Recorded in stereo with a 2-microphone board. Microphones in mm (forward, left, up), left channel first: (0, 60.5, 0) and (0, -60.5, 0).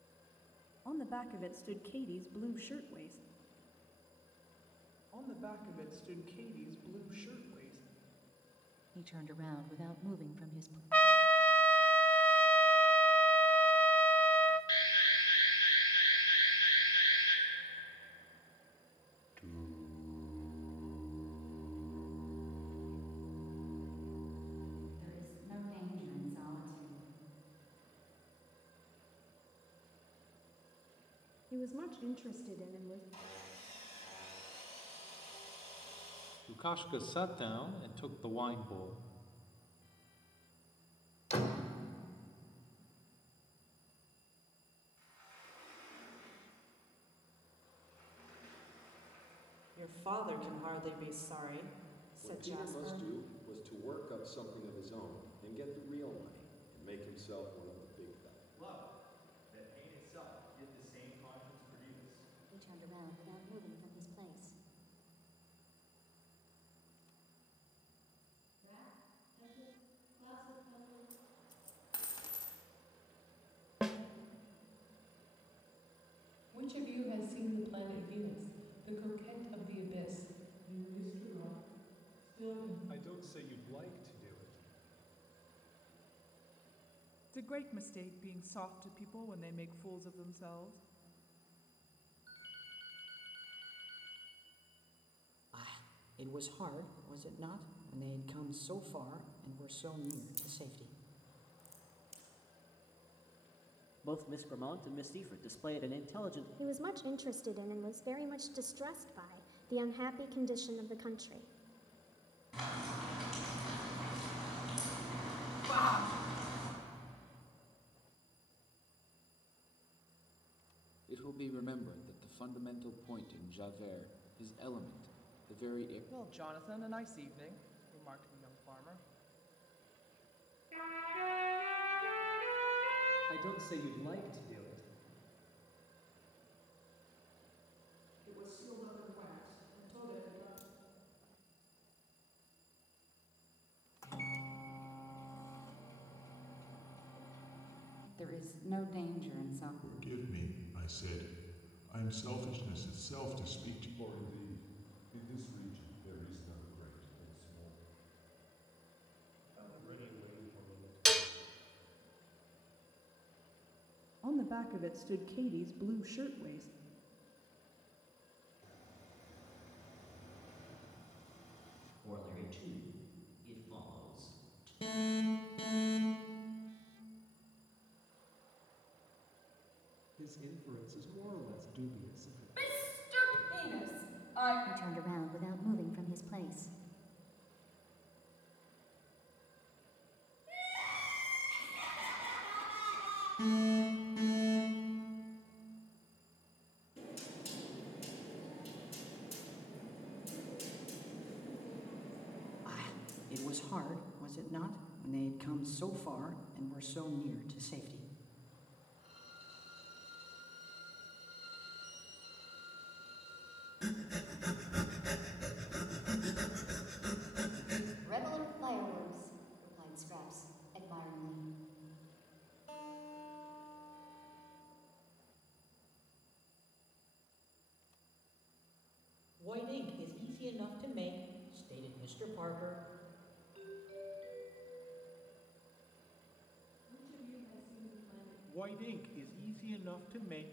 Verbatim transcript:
On the back of it stood Katie's blue shirtwaist. On the back of it stood Katie's blue shirtwaist. He turned around without moving from his place. He was much interested in and was... Lukashka sat down and took the wine bowl. Your father can hardly be sorry, said Jasper. What Peter must do was to work up something of his own and get the real money and make himself one of the big fellas. Love. That pain itself did the same conscience produce. He turned around without moving from his place. Which of you has seen the planet Venus, the coquette of the abyss? You, Mister Rock, still... I don't say you'd like to do it. It's a great mistake being soft to people when they make fools of themselves. Ah, it was hard, was it not, when they had come so far and were so near to safety. Both Miss Gramont and Miss Seifert displayed an intelligent... He was much interested in and was very much distressed by the unhappy condition of the country. It will be remembered that the fundamental point in Javert, his element, the very... Well, Jonathan, a nice evening, remarked the young farmer. I don't say you'd like to do it. It was sealed up in wax until they had done. There is no danger in some. Forgive me, I said. I am selfishness itself to speak to you. For indeed, in this region there is no great or small. I'm ready waiting for me. On the back of it stood Katie's blue shirtwaist. Corollary two, it follows. This inference is more or less dubious. Mister Penis! I... He turned around without moving from his place. It was hard, was it not, when they had come so far and were so near to safety? Regular fireworks, replied Scraps admiringly. White ink is easy enough to make, stated Mister Parker. White ink is easy enough to make.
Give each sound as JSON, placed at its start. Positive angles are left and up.
{"t": 0.8, "sound": "a woman speaking", "side_deg": 20, "distance_m": 0.6}
{"t": 5.1, "sound": "a woman speaking", "side_deg": -10, "distance_m": 2.0}
{"t": 8.9, "sound": "a woman speaking", "side_deg": -10, "distance_m": 0.6}
{"t": 10.9, "sound": "a trumpet", "side_deg": 15, "distance_m": 0.5}
{"t": 14.7, "sound": "an alarm", "side_deg": 45, "distance_m": 2.5}
{"t": 19.4, "sound": "singing", "side_deg": 15, "distance_m": 1.1}
{"t": 25.0, "sound": "a woman speaking", "side_deg": -15, "distance_m": 5.0}
{"t": 31.5, "sound": "a woman speaking", "side_deg": -5, "distance_m": 0.8}
{"t": 33.1, "sound": "sawing", "side_deg": 70, "distance_m": 3.5}
{"t": 36.5, "sound": "a man speaking", "side_deg": 40, "distance_m": 0.7}
{"t": 41.3, "sound": "a door slam", "side_deg": 65, "distance_m": 1.5}
{"t": 45.0, "sound": "a sliding door", "side_deg": 15, "distance_m": 6.0}
{"t": 49.8, "sound": "a woman speaking", "side_deg": -50, "distance_m": 1.6}
{"t": 52.2, "sound": "a man speaking", "side_deg": 50, "distance_m": 1.9}
{"t": 58.6, "sound": "a man speaking", "side_deg": 5, "distance_m": 7.0}
{"t": 62.5, "sound": "a woman speaking", "side_deg": -35, "distance_m": 1.8}
{"t": 68.6, "sound": "a woman speaking", "side_deg": -60, "distance_m": 6.5}
{"t": 71.1, "sound": "a dropped coin", "side_deg": 40, "distance_m": 1.7}
{"t": 73.8, "sound": "a snare drum", "side_deg": -5, "distance_m": 0.7}
{"t": 76.5, "sound": "a woman speaking", "side_deg": -50, "distance_m": 3.5}
{"t": 80.7, "sound": "a woman speaking", "side_deg": -45, "distance_m": 4.5}
{"t": 82.9, "sound": "a man speaking", "side_deg": 35, "distance_m": 1.3}
{"t": 87.3, "sound": "a woman speaking", "side_deg": 15, "distance_m": 0.5}
{"t": 92.3, "sound": "a ringtone", "side_deg": -30, "distance_m": 3.0}
{"t": 95.5, "sound": "a man speaking", "side_deg": -45, "distance_m": 0.7}
{"t": 100.0, "sound": "a crack", "side_deg": -55, "distance_m": 3.5}
{"t": 104.0, "sound": "a man speaking", "side_deg": 20, "distance_m": 0.5}
{"t": 106.6, "sound": "a woman speaking", "side_deg": -35, "distance_m": 0.5}
{"t": 112.5, "sound": "frying", "side_deg": 0, "distance_m": 6.0}
{"t": 115.7, "sound": "a shout", "side_deg": 35, "distance_m": 0.9}
{"t": 121.1, "sound": "a man speaking", "side_deg": 45, "distance_m": 0.6}
{"t": 126.1, "sound": "a woman speaking", "side_deg": -5, "distance_m": 0.7}
{"t": 130.7, "sound": "a trumpet", "side_deg": -70, "distance_m": 4.0}
{"t": 133.3, "sound": "a man speaking", "side_deg": 35, "distance_m": 1.3}
{"t": 138.3, "sound": "a woman speaking", "side_deg": -65, "distance_m": 2.5}
{"t": 140.6, "sound": "a crack", "side_deg": 75, "distance_m": 2.5}
{"t": 144.0, "sound": "a microwave", "side_deg": 25, "distance_m": 0.8}
{"t": 148.2, "sound": "a woman speaking", "side_deg": 45, "distance_m": 1.5}
{"t": 149.8, "sound": "a man speaking", "side_deg": 55, "distance_m": 2.0}
{"t": 154.0, "sound": "a man speaking", "side_deg": 65, "distance_m": 1.9}
{"t": 159.4, "sound": "a man speaking", "side_deg": -50, "distance_m": 3.0}
{"t": 161.1, "sound": "dishes clattering", "side_deg": 0, "distance_m": 0.5}
{"t": 164.2, "sound": "a woman speaking", "side_deg": -30, "distance_m": 0.7}
{"t": 168.6, "sound": "a squeak", "side_deg": 70, "distance_m": 2.5}
{"t": 172.0, "sound": "a man speaking", "side_deg": 5, "distance_m": 6.5}
{"t": 174.8, "sound": "an alarm", "side_deg": 60, "distance_m": 3.0}
{"t": 180.2, "sound": "a man speaking", "side_deg": -60, "distance_m": 1.3}
{"t": 182.6, "sound": "a shout", "side_deg": 75, "distance_m": 3.5}
{"t": 184.7, "sound": "a woman speaking", "side_deg": 15, "distance_m": 1.2}
{"t": 190.5, "sound": "crying", "side_deg": -15, "distance_m": 4.0}
{"t": 193.4, "sound": "an alarm", "side_deg": 30, "distance_m": 5.0}
{"t": 197.0, "sound": "knocking", "side_deg": 55, "distance_m": 4.5}
{"t": 202.7, "sound": "a man speaking", "side_deg": 10, "distance_m": 1.0}
{"t": 209.0, "sound": "a violin", "side_deg": -55, "distance_m": 2.5}
{"t": 213.8, "sound": "breathing", "side_deg": 0, "distance_m": 1.2}
{"t": 218.1, "sound": "a woman speaking", "side_deg": -35, "distance_m": 2.5}
{"t": 222.7, "sound": "a guitar", "side_deg": 75, "distance_m": 3.5}
{"t": 229.4, "sound": "a man speaking", "side_deg": -45, "distance_m": 2.5}
{"t": 233.6, "sound": "a doorbell", "side_deg": -55, "distance_m": 3.5}
{"t": 236.9, "sound": "a woman speaking", "side_deg": 30, "distance_m": 7.0}
{"t": 238.5, "sound": "a man speaking", "side_deg": 10, "distance_m": 1.0}